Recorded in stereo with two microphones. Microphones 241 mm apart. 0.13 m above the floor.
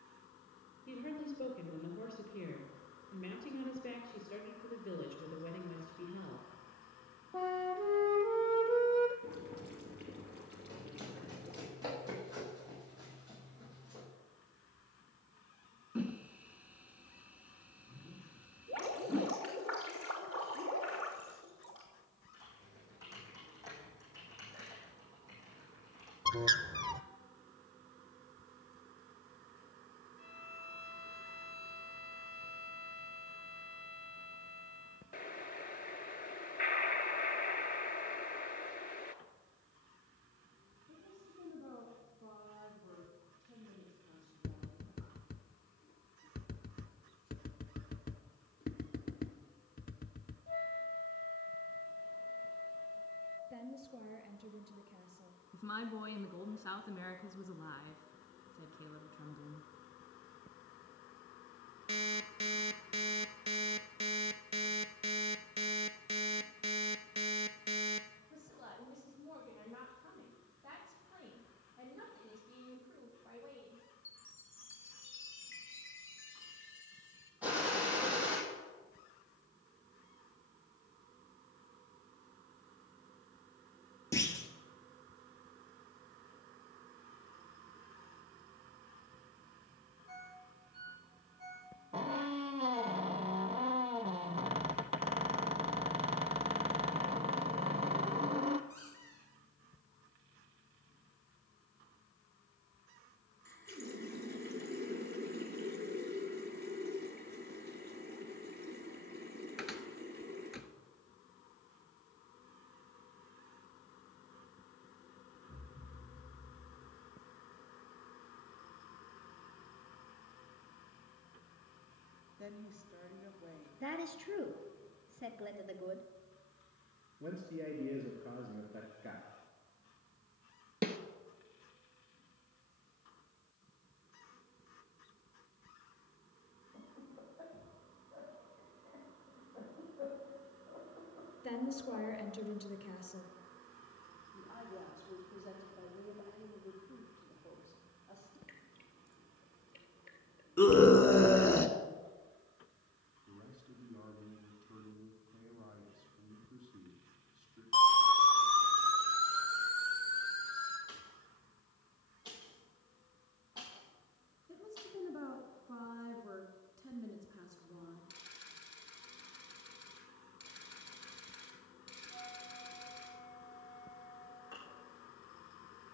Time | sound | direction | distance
0.9 | a woman speaking | 40° left (ahead or behind) | 2.5 m
7.3 | a flute | 5° left (ahead or behind) | 2.5 m
9.2 | boiling | 45° right (ahead or behind) | 3.5 m
10.7 | running footsteps | 15° right (ahead or behind) | 7.5 m
15.9 | a whoosh | 5° right (ahead or behind) | 0.7 m
18.7 | dripping | 75° right (ahead or behind) | 3.5 m
22.3 | typing on a keyboard | 15° right (ahead or behind) | 7 m
26.2 | a bird | 20° right (ahead or behind) | 0.6 m
30.2 | a violin | 45° right (ahead or behind) | 1.4 m
35.1 | an explosion | 40° left (ahead or behind) | 0.8 m
40.9 | a woman speaking | 50° right (ahead or behind) | 5.5 m
44.4 | tapping | 40° left (ahead or behind) | 0.7 m
50.5 | a flute | 40° right (ahead or behind) | 0.6 m
53.5 | a woman speaking | 45° right (ahead or behind) | 2.5 m
55.5 | a woman speaking | 10° left (ahead or behind) | 1.1 m
61.9 | an alarm clock | 25° right (ahead or behind) | 0.7 m
68.3 | a woman speaking | 15° right (ahead or behind) | 8 m
74.0 | a chime | 55° left (ahead or behind) | 2.5 m
77.4 | a gunshot | 5° right (ahead or behind) | 4 m
84.1 | a clunk | 15° left (ahead or behind) | 1.5 m
90.1 | a ringtone | 45° right (ahead or behind) | 5.5 m
91.9 | a squeak | 25° right (ahead or behind) | 0.8 m
98.7 | a squeak | 10° left (ahead or behind) | 5 m
103.5 | a running tap | 45° right (ahead or behind) | 1.2 m
109.6 | a cupboard door | centre (ahead or behind) | 1.2 m
115.5 | a thud | 10° right (ahead or behind) | 7.5 m
122.4 | a woman speaking | 50° right (ahead or behind) | 2 m
123.8 | a woman speaking | 60° right (ahead or behind) | 2 m
127.2 | a man speaking | 60° right (ahead or behind) | 2.5 m
130.8 | a snare drum | 40° right (ahead or behind) | 1.1 m
136.7 | laughter | 15° right (ahead or behind) | 6.5 m
141.4 | a woman speaking | 25° left (ahead or behind) | 1.6 m
144.3 | a woman speaking | 10° left (ahead or behind) | 5 m
148.5 | dripping | 40° left (ahead or behind) | 2.5 m
150.6 | a scream | 10° left (ahead or behind) | 1.6 m
153.3 | a man speaking | 75° right (ahead or behind) | 3.5 m
157.7 | a siren | 20° left (ahead or behind) | 4 m
160.9 | a pop | 20° right (ahead or behind) | 6.5 m
164.5 | a woman speaking | 15° right (ahead or behind) | 1.7 m
168.1 | a camera shutter | 50° right (ahead or behind) | 3 m
172.1 | a flute | 55° right (ahead or behind) | 2 m
174.5 | dishes clattering | 15° right (ahead or behind) | 6.5 m